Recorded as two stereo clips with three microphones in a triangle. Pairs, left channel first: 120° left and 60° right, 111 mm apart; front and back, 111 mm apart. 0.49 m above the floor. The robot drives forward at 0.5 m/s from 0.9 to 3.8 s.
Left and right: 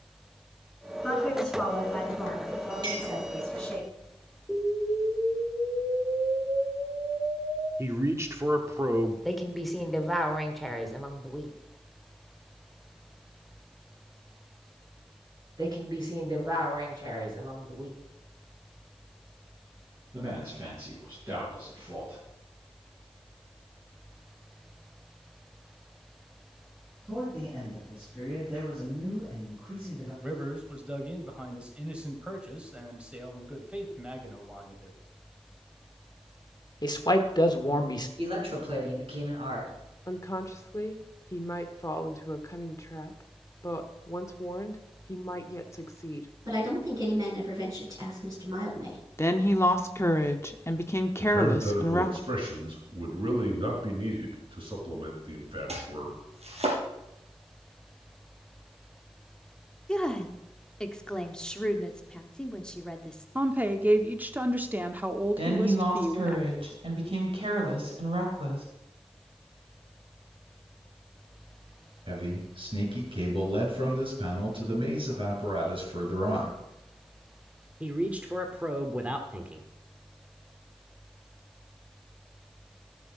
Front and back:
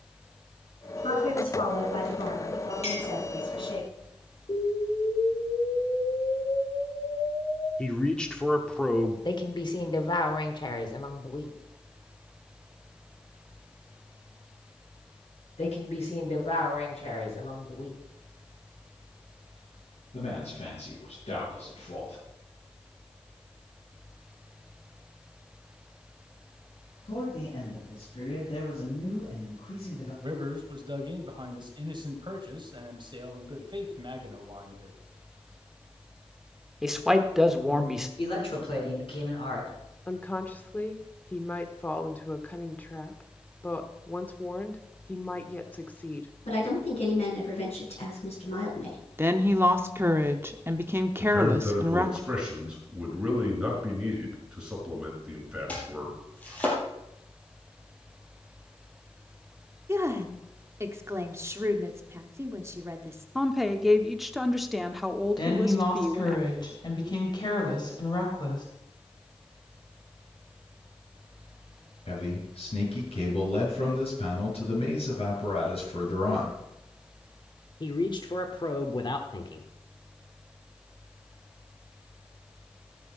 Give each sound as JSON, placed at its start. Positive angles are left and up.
{"t": 1.0, "sound": "a woman speaking", "azimuth_deg": 30, "distance_m": 6.0}
{"t": 2.8, "sound": "a clink", "azimuth_deg": -10, "distance_m": 7.0}
{"t": 4.5, "sound": "an explosion", "azimuth_deg": 20, "distance_m": 7.0}
{"t": 7.8, "sound": "a man speaking", "azimuth_deg": -70, "distance_m": 1.2}
{"t": 9.2, "sound": "a woman speaking", "azimuth_deg": 30, "distance_m": 1.4}
{"t": 15.6, "sound": "a woman speaking", "azimuth_deg": -5, "distance_m": 7.0}
{"t": 20.1, "sound": "a man speaking", "azimuth_deg": 5, "distance_m": 7.0}
{"t": 27.0, "sound": "a man speaking", "azimuth_deg": 15, "distance_m": 7.0}
{"t": 30.2, "sound": "a man speaking", "azimuth_deg": -140, "distance_m": 2.5}
{"t": 36.8, "sound": "a man speaking", "azimuth_deg": 95, "distance_m": 1.3}
{"t": 38.2, "sound": "a man speaking", "azimuth_deg": -30, "distance_m": 5.0}
{"t": 40.1, "sound": "a woman speaking", "azimuth_deg": 70, "distance_m": 1.2}
{"t": 46.5, "sound": "a woman speaking", "azimuth_deg": 0, "distance_m": 7.0}
{"t": 49.2, "sound": "a woman speaking", "azimuth_deg": 145, "distance_m": 0.7}
{"t": 51.2, "sound": "a man speaking", "azimuth_deg": -95, "distance_m": 5.0}
{"t": 55.7, "sound": "chopping", "azimuth_deg": -75, "distance_m": 3.5}
{"t": 59.9, "sound": "a woman speaking", "azimuth_deg": -170, "distance_m": 1.1}
{"t": 63.4, "sound": "a woman speaking", "azimuth_deg": -95, "distance_m": 0.7}
{"t": 65.4, "sound": "a woman speaking", "azimuth_deg": -40, "distance_m": 3.0}
{"t": 72.1, "sound": "a man speaking", "azimuth_deg": -25, "distance_m": 6.0}
{"t": 77.8, "sound": "a man speaking", "azimuth_deg": 10, "distance_m": 1.0}